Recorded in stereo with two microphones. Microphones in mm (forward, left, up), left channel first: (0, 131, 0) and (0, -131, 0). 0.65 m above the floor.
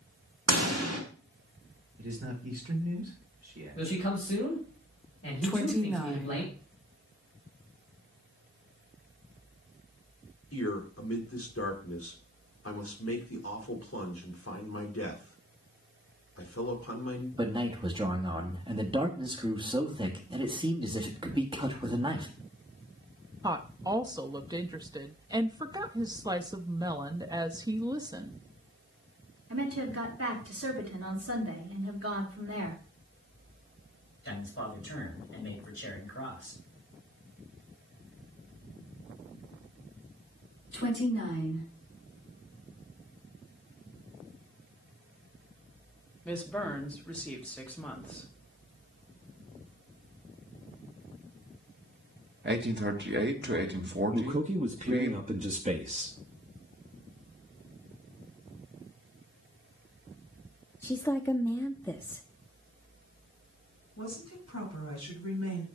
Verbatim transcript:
It is not Eastern news? She asked. Will she come soon? And he too thinks me to blame. Here, amid this darkness, I must make the awful plunge and find my death. I fell upon my... But night was drawing on, and the darkness grew so thick that it seemed as if it could be cut with a knife. Tot also looked interested, and forgot his slice of melon as he listened. I meant to have got back to Surbiton on Sunday, and have gone from there. Diamond's father turned and made for Charing Cross. Twenty-nine. Miss Burns received six months. eighteen thirty-eight to eighteen forty. Mukoki was peering up into space. She's like a mantis. Wasn't it proper I should remain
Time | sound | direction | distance
0.5 | a pop | 70° right (ahead or behind) | 2.5 m
2.0 | a man speaking | 60° right (ahead or behind) | 2.0 m
3.8 | a man speaking | 50° left (ahead or behind) | 3 m
5.4 | a woman speaking | centre (ahead or behind) | 1.5 m
10.5 | a man speaking | 60° left (ahead or behind) | 1.9 m
17.4 | a man speaking | 20° right (ahead or behind) | 1.2 m
23.4 | a woman speaking | 15° right (ahead or behind) | 0.5 m
29.5 | a woman speaking | 60° right (ahead or behind) | 2 m
34.2 | a man speaking | 50° left (ahead or behind) | 4 m
40.7 | a woman speaking | 60° left (ahead or behind) | 5.5 m
46.2 | a woman speaking | 5° left (ahead or behind) | 1.4 m
52.5 | a man speaking | 45° right (ahead or behind) | 1.1 m
54.1 | a man speaking | 25° right (ahead or behind) | 0.7 m
60.8 | a woman speaking | 10° left (ahead or behind) | 0.5 m
64.0 | a woman speaking | 70° left (ahead or behind) | 5.5 m